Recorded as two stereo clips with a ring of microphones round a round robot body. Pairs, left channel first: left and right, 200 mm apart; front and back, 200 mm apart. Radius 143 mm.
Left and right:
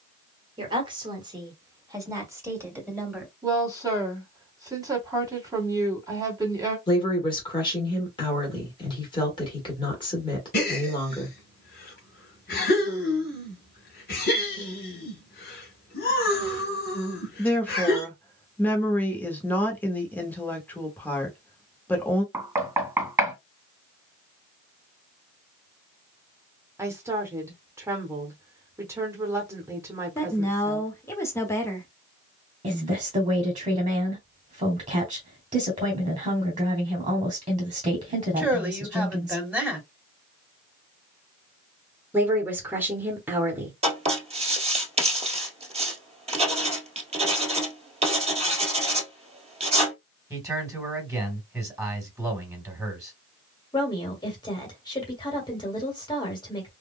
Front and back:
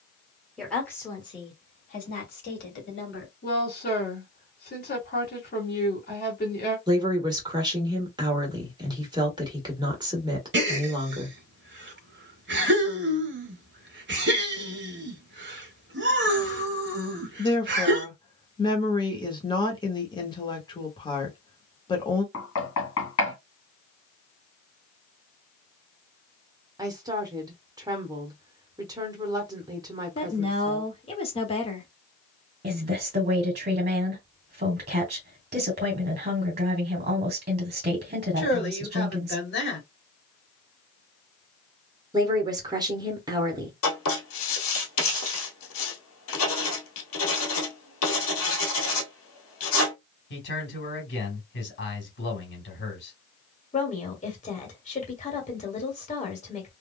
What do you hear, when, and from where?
0.6 s a woman speaking: 90° right, 1.2 m; by 3.3 s 10° right, 2 m
3.4 s a woman speaking: 25° right, 1.8 m
6.9 s a woman speaking: 135° left, 1.5 m
10.5 s a gasp: 150° left, 1.0 m
17.4 s a woman speaking: 20° left, 1.1 m
22.3 s knocking: 15° right, 2 m
26.8 s a woman speaking: 145° right, 0.8 m
30.1 s a woman speaking: 25° left, 1.3 m
32.6 s a woman speaking: 145° right, 1.0 m
38.4 s a man speaking: 10° right, 2 m
42.1 s a woman speaking: 155° right, 0.8 m
43.8 s writing: 30° right, 1.7 m
50.3 s a man speaking: 20° right, 2.5 m
53.7 s a woman speaking: 35° left, 1.5 m